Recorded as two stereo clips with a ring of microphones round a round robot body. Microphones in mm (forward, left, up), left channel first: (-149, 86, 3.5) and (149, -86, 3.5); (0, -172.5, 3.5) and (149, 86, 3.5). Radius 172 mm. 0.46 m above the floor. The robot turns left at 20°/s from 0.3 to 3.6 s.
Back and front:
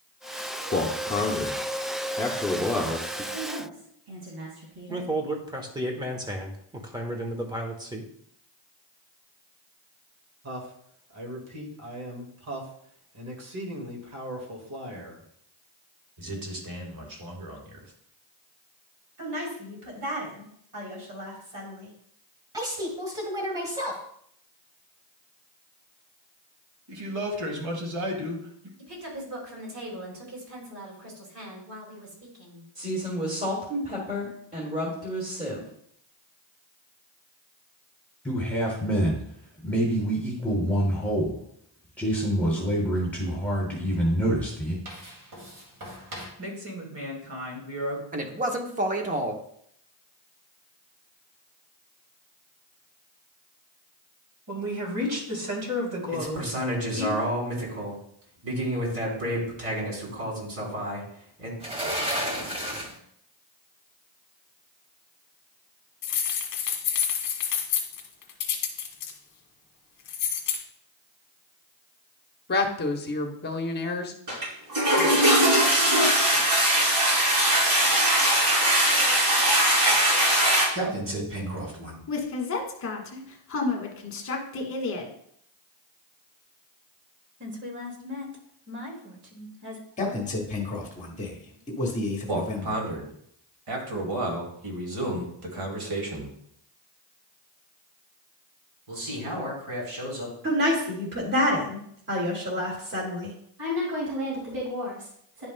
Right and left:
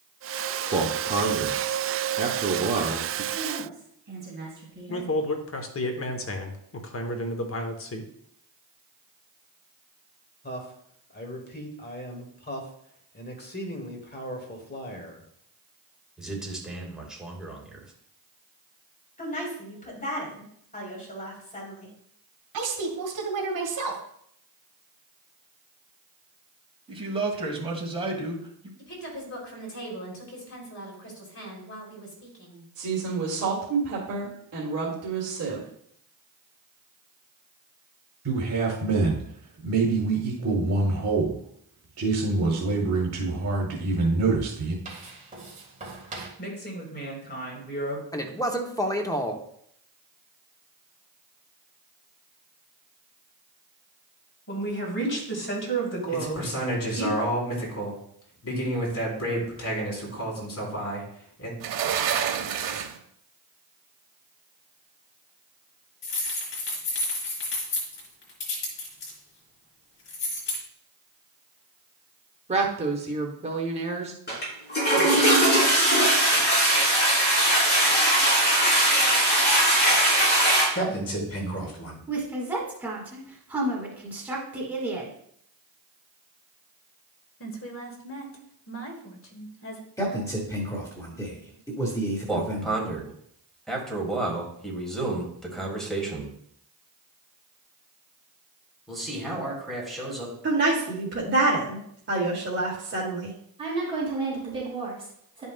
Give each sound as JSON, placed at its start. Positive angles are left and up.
{"t": 0.7, "sound": "a man speaking", "azimuth_deg": 105, "distance_m": 0.8}
{"t": 3.3, "sound": "a woman speaking", "azimuth_deg": 10, "distance_m": 2.5}
{"t": 4.9, "sound": "a man speaking", "azimuth_deg": -105, "distance_m": 1.0}
{"t": 10.4, "sound": "a man speaking", "azimuth_deg": -65, "distance_m": 1.8}
{"t": 16.2, "sound": "a man speaking", "azimuth_deg": -25, "distance_m": 2.5}
{"t": 19.2, "sound": "a woman speaking", "azimuth_deg": -60, "distance_m": 3.0}
{"t": 22.5, "sound": "a woman speaking", "azimuth_deg": 50, "distance_m": 2.0}
{"t": 26.9, "sound": "a man speaking", "azimuth_deg": -10, "distance_m": 2.5}
{"t": 28.8, "sound": "a woman speaking", "azimuth_deg": -75, "distance_m": 4.5}
{"t": 32.8, "sound": "a woman speaking", "azimuth_deg": 35, "distance_m": 1.9}
{"t": 38.2, "sound": "a man speaking", "azimuth_deg": 65, "distance_m": 1.3}
{"t": 44.9, "sound": "writing", "azimuth_deg": -5, "distance_m": 2.5}
{"t": 46.4, "sound": "a woman speaking", "azimuth_deg": -70, "distance_m": 3.0}
{"t": 48.1, "sound": "a man speaking", "azimuth_deg": -55, "distance_m": 0.8}
{"t": 54.5, "sound": "a woman speaking", "azimuth_deg": -70, "distance_m": 3.0}
{"t": 56.1, "sound": "a man speaking", "azimuth_deg": -80, "distance_m": 3.5}
{"t": 61.6, "sound": "a sliding door", "azimuth_deg": 45, "distance_m": 0.9}
{"t": 66.0, "sound": "keys jangling", "azimuth_deg": -175, "distance_m": 1.5}
{"t": 72.5, "sound": "a woman speaking", "azimuth_deg": 115, "distance_m": 0.9}
{"t": 74.3, "sound": "a toilet flushing", "azimuth_deg": -65, "distance_m": 4.5}
{"t": 80.8, "sound": "a man speaking", "azimuth_deg": -85, "distance_m": 3.0}
{"t": 82.1, "sound": "a woman speaking", "azimuth_deg": 140, "distance_m": 1.3}
{"t": 87.4, "sound": "a woman speaking", "azimuth_deg": -85, "distance_m": 1.7}
{"t": 90.0, "sound": "a man speaking", "azimuth_deg": 175, "distance_m": 1.4}
{"t": 92.3, "sound": "a man speaking", "azimuth_deg": -30, "distance_m": 2.5}
{"t": 98.9, "sound": "a man speaking", "azimuth_deg": -30, "distance_m": 4.0}
{"t": 100.4, "sound": "a woman speaking", "azimuth_deg": 20, "distance_m": 1.8}
{"t": 103.6, "sound": "a woman speaking", "azimuth_deg": -10, "distance_m": 4.0}